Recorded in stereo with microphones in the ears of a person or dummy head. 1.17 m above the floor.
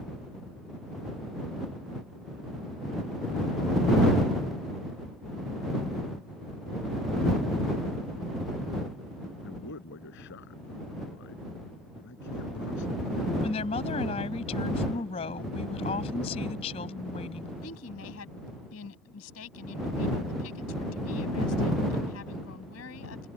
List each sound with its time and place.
9.4 s a man speaking: 70° left (ahead or behind)
13.4 s a woman speaking: 35° left (ahead or behind)
17.6 s a woman speaking: 85° left